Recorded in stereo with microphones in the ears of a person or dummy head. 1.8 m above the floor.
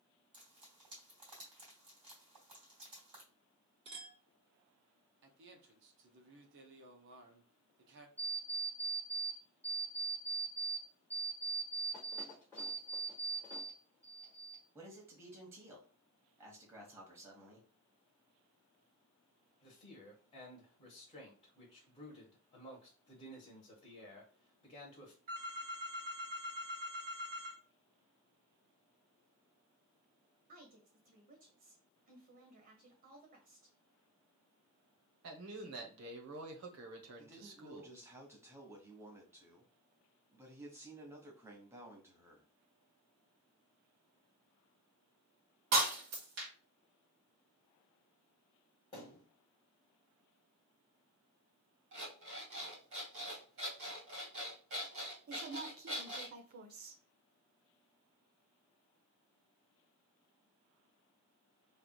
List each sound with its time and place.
0.3 s frying: 35° right (ahead or behind), 2.5 m
3.9 s a clink: 30° right (ahead or behind), 1.9 m
5.2 s a man speaking: 70° right (ahead or behind), 0.9 m
8.2 s an alarm clock: 15° left (ahead or behind), 1.3 m
14.8 s a man speaking: 20° right (ahead or behind), 1.7 m
19.6 s a man speaking: 30° left (ahead or behind), 1.2 m
25.3 s a phone ringing: 55° right (ahead or behind), 2 m
30.5 s a woman speaking: 30° right (ahead or behind), 0.9 m
35.2 s a man speaking: 75° right (ahead or behind), 1.1 m
37.2 s a man speaking: 5° right (ahead or behind), 1.0 m
45.7 s breaking glass: 60° right (ahead or behind), 1.7 m
48.9 s a thud: 25° left (ahead or behind), 1.4 m
51.9 s an alarm clock: 45° right (ahead or behind), 1.2 m
55.3 s a woman speaking: 40° right (ahead or behind), 0.7 m